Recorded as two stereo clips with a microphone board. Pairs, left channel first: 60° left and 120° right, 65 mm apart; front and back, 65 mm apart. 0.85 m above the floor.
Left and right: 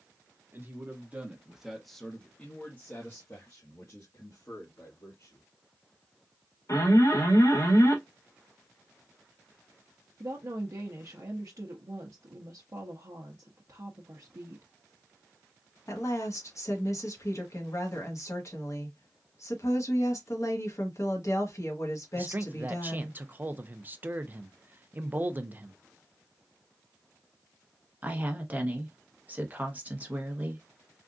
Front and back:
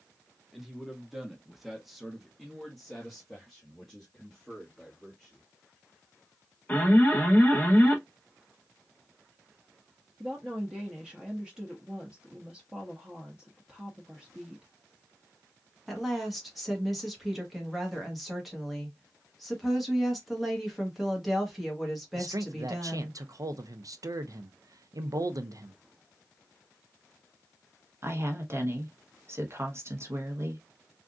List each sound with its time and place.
0.5 s a man speaking: 100° right, 1.1 m; by 5.4 s 85° left, 2 m
6.7 s an alarm: 60° left, 1.9 m
10.2 s a woman speaking: 105° right, 0.7 m
15.9 s a woman speaking: 90° left, 1.2 m
22.2 s a man speaking: 175° right, 0.5 m
28.0 s a woman speaking: 170° right, 1.0 m